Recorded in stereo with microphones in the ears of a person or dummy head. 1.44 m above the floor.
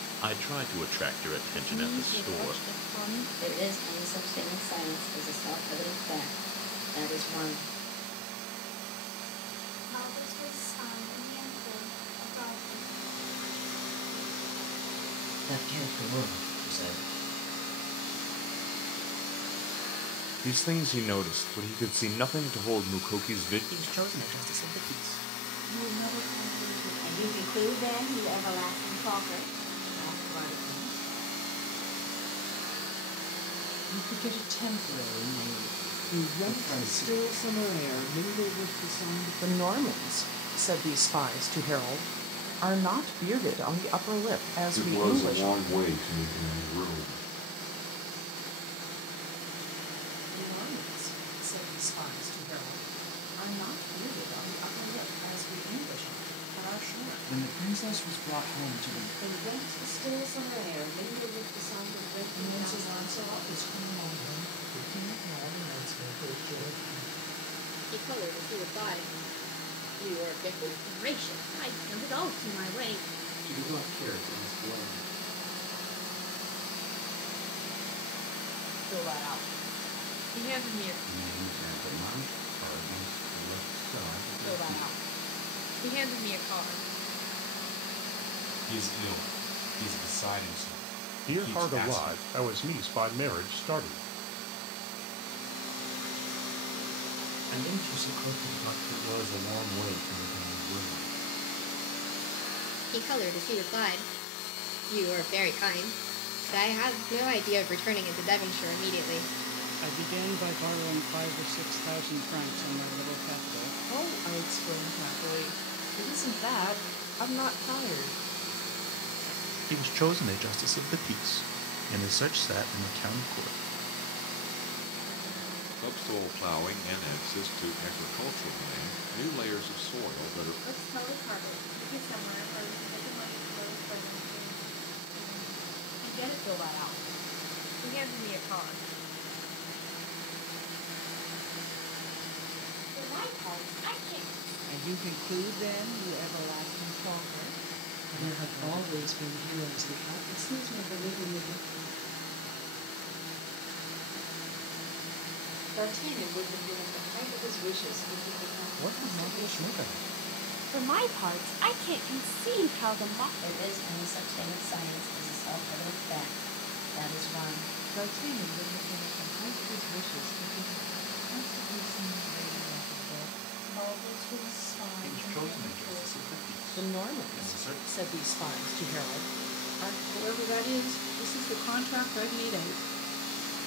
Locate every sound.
0.2 s a man speaking: 10° right (ahead or behind), 0.6 m
1.5 s a woman speaking: 30° left (ahead or behind), 0.8 m
3.4 s a woman speaking: 5° left (ahead or behind), 2.5 m
9.9 s a woman speaking: 85° right, 1.9 m
15.5 s a man speaking: 50° right (ahead or behind), 3 m
20.4 s a man speaking: 15° left (ahead or behind), 0.6 m
23.7 s a man speaking: 65° right (ahead or behind), 1.1 m
25.7 s a woman speaking: 70° right (ahead or behind), 2 m
27.0 s a woman speaking: 15° left (ahead or behind), 3 m
33.9 s a woman speaking: 20° left (ahead or behind), 2.5 m
36.1 s a woman speaking: 40° left (ahead or behind), 1.2 m
39.4 s a woman speaking: 15° right (ahead or behind), 0.9 m
44.8 s a man speaking: 25° left (ahead or behind), 1.9 m
50.3 s a woman speaking: 50° right (ahead or behind), 2.5 m
57.3 s a man speaking: 35° left (ahead or behind), 1.8 m
59.2 s a woman speaking: 45° right (ahead or behind), 3 m
62.3 s a woman speaking: 20° right (ahead or behind), 4 m
67.9 s a woman speaking: 30° right (ahead or behind), 3.5 m
70.6 s a woman speaking: 5° left (ahead or behind), 1.0 m
73.5 s a man speaking: 25° right (ahead or behind), 4 m
78.9 s a woman speaking: centre (ahead or behind), 1.6 m
81.1 s a man speaking: 55° right (ahead or behind), 1.2 m
84.5 s a woman speaking: 40° left (ahead or behind), 0.9 m
88.7 s a man speaking: 30° left (ahead or behind), 2.5 m
91.3 s a man speaking: 20° right (ahead or behind), 0.6 m
97.5 s a man speaking: 75° right (ahead or behind), 2 m
98.9 s a man speaking: 35° right (ahead or behind), 1.2 m
102.9 s a woman speaking: 45° left (ahead or behind), 1.3 m
109.8 s a man speaking: 50° right (ahead or behind), 0.6 m
113.9 s a woman speaking: 35° left (ahead or behind), 1.0 m
119.7 s a man speaking: 60° right (ahead or behind), 0.7 m
125.8 s a man speaking: 60° left (ahead or behind), 0.9 m
130.6 s a woman speaking: 30° left (ahead or behind), 3 m
136.4 s a woman speaking: 50° left (ahead or behind), 0.7 m
142.9 s a woman speaking: 35° right (ahead or behind), 4 m
144.7 s a woman speaking: 45° right (ahead or behind), 0.8 m
148.1 s a woman speaking: 40° right (ahead or behind), 1.5 m
150.3 s a woman speaking: 10° right (ahead or behind), 3.5 m
155.8 s a woman speaking: 35° right (ahead or behind), 3.5 m
158.8 s a man speaking: 55° right (ahead or behind), 0.7 m
160.7 s a woman speaking: 40° right (ahead or behind), 0.6 m
163.4 s a woman speaking: 20° left (ahead or behind), 4 m
167.9 s a woman speaking: 10° left (ahead or behind), 1.4 m
173.7 s a woman speaking: centre (ahead or behind), 2.5 m
175.0 s a man speaking: 5° right (ahead or behind), 2.5 m
176.8 s a woman speaking: 5° left (ahead or behind), 0.9 m
180.0 s a woman speaking: 25° left (ahead or behind), 1.4 m